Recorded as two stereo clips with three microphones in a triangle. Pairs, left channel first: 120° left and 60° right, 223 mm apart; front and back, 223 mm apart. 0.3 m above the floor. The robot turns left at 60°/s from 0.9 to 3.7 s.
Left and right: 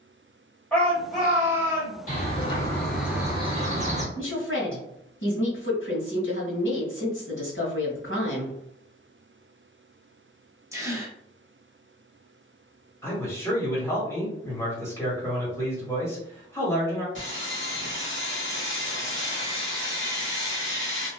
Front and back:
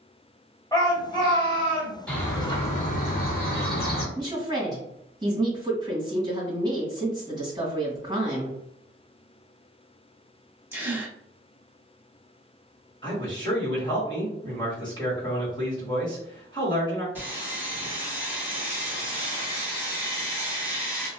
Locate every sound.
0.7 s a shout: 40° left, 1.6 m; by 2.0 s 25° right, 1.6 m
2.1 s a bird: 80° left, 1.2 m; by 4.0 s 15° right, 1.2 m
4.2 s a woman speaking: 110° left, 1.9 m
10.7 s a gasp: 115° right, 0.8 m
13.0 s a man speaking: 50° left, 1.6 m
17.1 s sawing: 100° left, 1.4 m